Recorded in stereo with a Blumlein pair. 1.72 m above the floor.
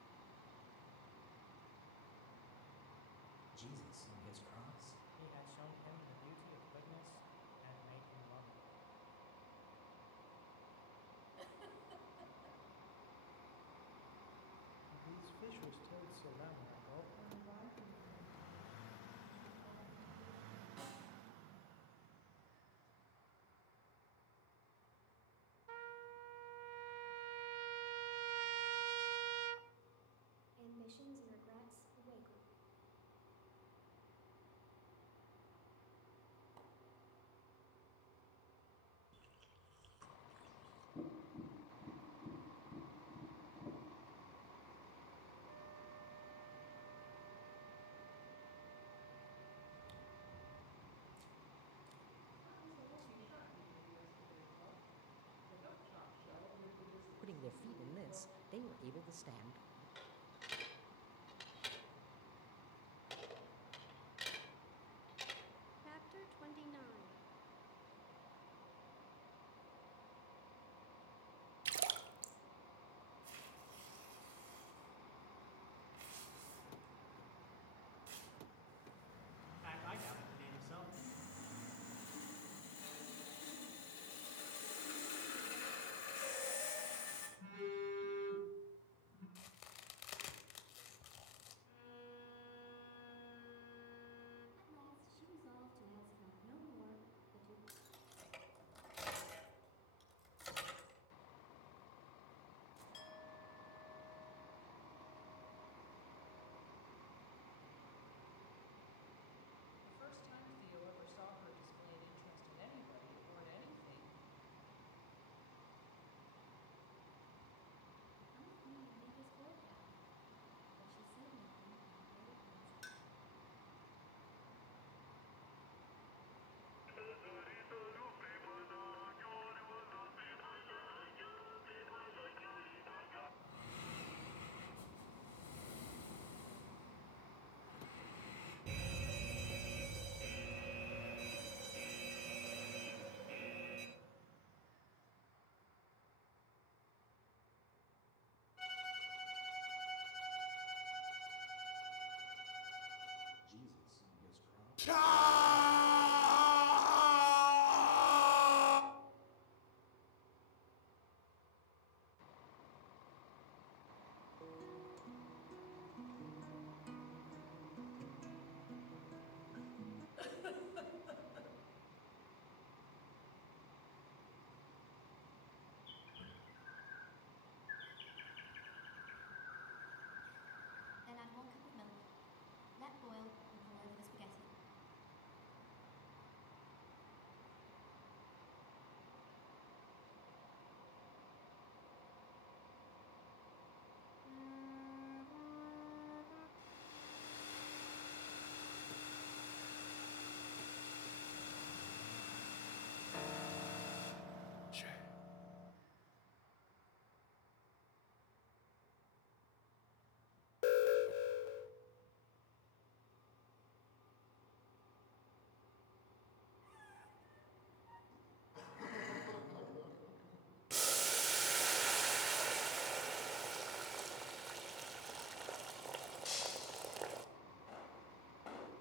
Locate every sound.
3.5 s a man speaking: 15° left, 1.6 m
5.2 s a man speaking: 55° left, 0.9 m
11.4 s a giggle: 25° right, 2 m
14.9 s a man speaking: 60° left, 1.1 m
17.1 s a woman speaking: 40° right, 3 m
20.8 s a snare drum: 25° right, 2.5 m
25.7 s a trumpet: 50° right, 0.6 m
30.6 s a woman speaking: 45° right, 2 m
36.6 s a splash: 35° right, 2 m
39.1 s chewing: 20° right, 2.5 m
41.0 s tapping: 10° left, 4.5 m
45.5 s a flute: 55° right, 0.6 m
49.6 s chewing: 30° right, 1.7 m
52.4 s a woman speaking: 50° right, 3 m
57.2 s a man speaking: 40° right, 0.6 m
60.0 s a dropped coin: 5° right, 3.5 m
65.8 s a woman speaking: 10° right, 1.0 m
71.7 s a splash: 60° right, 0.6 m
73.2 s tearing paper: 60° right, 2 m
79.5 s a man speaking: 20° right, 4.5 m
80.9 s sawing: 55° left, 4 m
87.4 s a phone buzzing: 55° right, 5.5 m
89.3 s a crack: 35° left, 1.0 m
91.7 s a violin: 55° left, 1.3 m
94.6 s a woman speaking: 35° right, 5 m
97.7 s keys jangling: straight ahead, 3 m
102.9 s a clink: 35° left, 2.5 m
109.8 s a woman speaking: 55° left, 1.9 m
118.3 s a woman speaking: 30° right, 3 m
122.8 s a clink: 10° left, 1.8 m
126.9 s singing: 15° left, 0.9 m
133.4 s breathing: 65° left, 1.7 m
138.7 s a fire alarm: 35° right, 2.5 m
148.6 s a violin: 20° left, 4.5 m
153.4 s a man speaking: straight ahead, 3.5 m
154.8 s a scream: 55° left, 0.9 m
164.4 s a guitar: 20° right, 0.6 m
170.2 s a giggle: 25° left, 3.5 m
175.9 s a bird: 55° left, 2 m
181.1 s a woman speaking: 10° left, 2.0 m
194.2 s a flute: 35° left, 0.6 m
196.6 s a hair dryer: 65° left, 1.1 m
203.1 s a piano: 20° left, 0.9 m
204.7 s whispering: 35° left, 0.6 m
210.6 s an alarm: 45° left, 0.5 m
216.6 s a squeak: 5° right, 4.5 m
218.1 s laughter: 40° left, 3 m
220.7 s boiling: 15° right, 0.9 m
226.2 s breaking glass: 15° left, 3 m
227.7 s a pop: 25° left, 1.8 m